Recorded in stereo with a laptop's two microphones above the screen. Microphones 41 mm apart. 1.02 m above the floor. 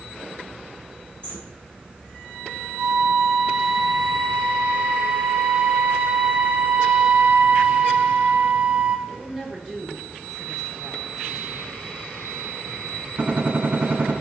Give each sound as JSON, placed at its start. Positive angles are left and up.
{"t": 1.2, "sound": "a bird", "side_deg": 25, "distance_m": 4.5}
{"t": 2.8, "sound": "a flute", "side_deg": -55, "distance_m": 0.6}
{"t": 9.1, "sound": "a woman speaking", "side_deg": 0, "distance_m": 4.0}
{"t": 13.2, "sound": "a gunshot", "side_deg": -40, "distance_m": 4.0}